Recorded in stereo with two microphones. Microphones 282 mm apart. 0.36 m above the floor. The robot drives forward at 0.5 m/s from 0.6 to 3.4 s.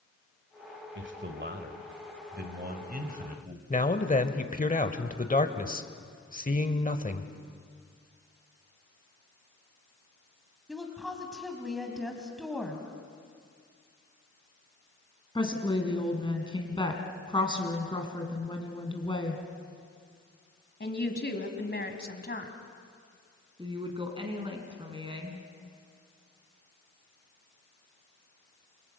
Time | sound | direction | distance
0.9 | a man speaking | 40° right (ahead or behind) | 1.7 m
3.7 | a man speaking | 25° left (ahead or behind) | 1.2 m
10.7 | a woman speaking | centre (ahead or behind) | 2.5 m
15.3 | a woman speaking | 15° left (ahead or behind) | 2.5 m
20.8 | a woman speaking | 35° left (ahead or behind) | 2 m
23.6 | a woman speaking | 15° right (ahead or behind) | 3 m